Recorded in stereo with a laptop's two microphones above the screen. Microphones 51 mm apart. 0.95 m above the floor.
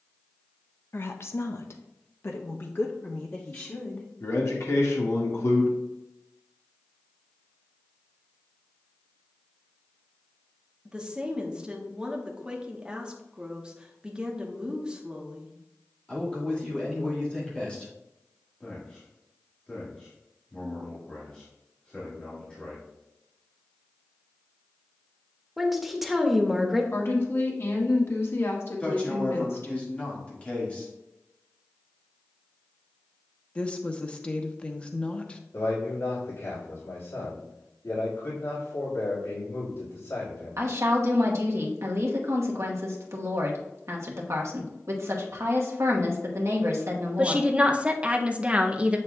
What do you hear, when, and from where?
0.9 s a woman speaking: 45° left (ahead or behind), 0.7 m; by 4.1 s 40° left (ahead or behind), 1.7 m
4.2 s a man speaking: 65° left (ahead or behind), 1.6 m
10.8 s a woman speaking: 15° right (ahead or behind), 0.9 m
16.1 s a man speaking: 20° left (ahead or behind), 1.9 m
18.6 s a man speaking: 20° left (ahead or behind), 1.6 m
25.6 s a woman speaking: centre (ahead or behind), 1.1 m
26.9 s a woman speaking: 50° left (ahead or behind), 1.5 m
28.8 s a man speaking: 25° left (ahead or behind), 1.7 m
33.5 s a woman speaking: 25° left (ahead or behind), 1.0 m
35.5 s a man speaking: 75° left (ahead or behind), 3.5 m
40.6 s a woman speaking: 65° right (ahead or behind), 1.1 m
47.2 s a woman speaking: 25° right (ahead or behind), 0.5 m